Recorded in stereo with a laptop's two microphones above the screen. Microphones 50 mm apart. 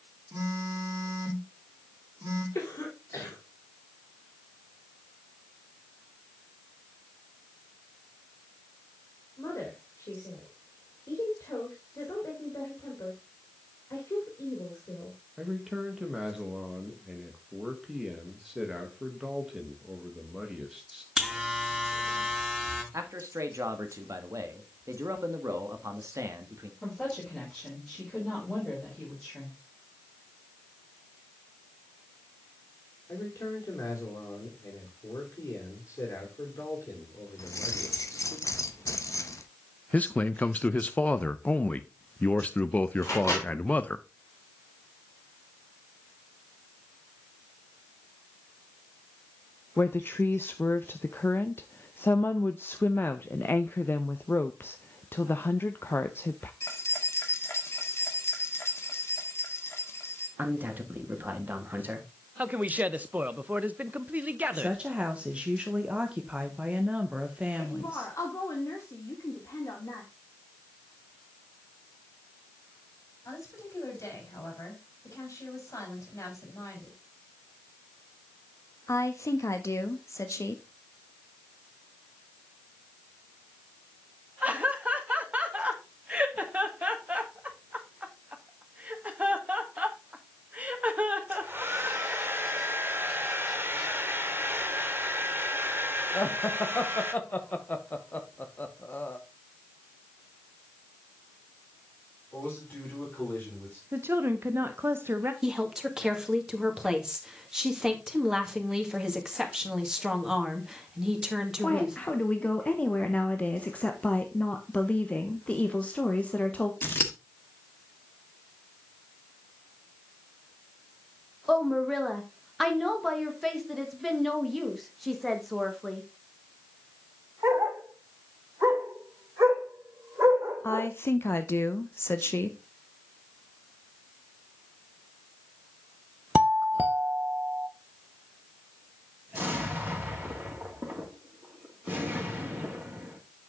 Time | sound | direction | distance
0.3 | a phone buzzing | 75° right (ahead or behind) | 3 m
2.5 | a cough | 70° left (ahead or behind) | 4 m
9.4 | a woman speaking | 80° left | 3 m
15.4 | a man speaking | 10° right (ahead or behind) | 1.4 m
21.2 | a buzzer | 10° right (ahead or behind) | 2.5 m
22.9 | a man speaking | 80° right | 1.4 m
26.8 | a woman speaking | 20° left (ahead or behind) | 4.5 m
33.1 | a man speaking | 75° left (ahead or behind) | 3.5 m
37.4 | keys jangling | 85° left | 0.7 m
39.9 | a man speaking | 30° left (ahead or behind) | 0.6 m
43.0 | a microwave | 70° left (ahead or behind) | 3.5 m
49.8 | a woman speaking | 45° left (ahead or behind) | 0.5 m
56.6 | keys jangling | 60° left (ahead or behind) | 1.7 m
60.4 | a man speaking | 40° right (ahead or behind) | 1.9 m
62.4 | a man speaking | 35° right (ahead or behind) | 0.6 m
64.5 | a woman speaking | 25° right (ahead or behind) | 0.9 m
67.6 | a woman speaking | 80° left | 3 m
73.2 | a woman speaking | 80° left | 4 m
78.9 | a woman speaking | 75° left (ahead or behind) | 1.1 m
84.4 | laughter | 30° right (ahead or behind) | 1.7 m
91.3 | a hair dryer | 45° right (ahead or behind) | 0.8 m
96.1 | laughter | 35° left (ahead or behind) | 1.0 m
102.3 | a man speaking | 35° left (ahead or behind) | 4.5 m
103.9 | a woman speaking | 50° right (ahead or behind) | 0.7 m
105.4 | a woman speaking | 15° right (ahead or behind) | 2.0 m
111.6 | a woman speaking | 25° left (ahead or behind) | 0.7 m
116.8 | scissors | 45° left (ahead or behind) | 1.4 m
121.5 | a woman speaking | centre (ahead or behind) | 1.2 m
127.4 | a dog barking | 65° right (ahead or behind) | 1.7 m
130.6 | a woman speaking | 50° left (ahead or behind) | 0.7 m
136.3 | a doorbell | 35° right (ahead or behind) | 0.8 m
139.3 | an explosion | 40° right (ahead or behind) | 2 m